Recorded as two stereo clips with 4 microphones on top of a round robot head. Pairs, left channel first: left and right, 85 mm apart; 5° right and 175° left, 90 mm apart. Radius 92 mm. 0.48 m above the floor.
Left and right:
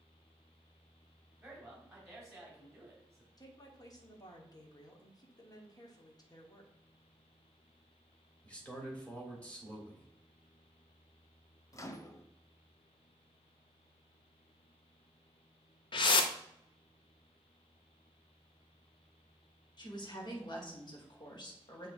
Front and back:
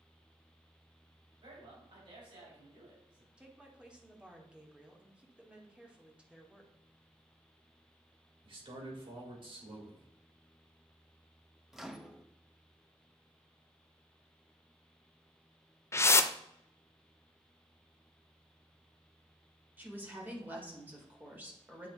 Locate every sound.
1.4 s a man speaking: 175° right, 3 m
3.4 s a woman speaking: 100° left, 1.6 m
8.4 s a man speaking: 165° left, 2.5 m
11.7 s a microwave: 90° left, 0.8 m
15.9 s a whoosh: 55° left, 0.5 m
19.8 s a woman speaking: 105° left, 1.9 m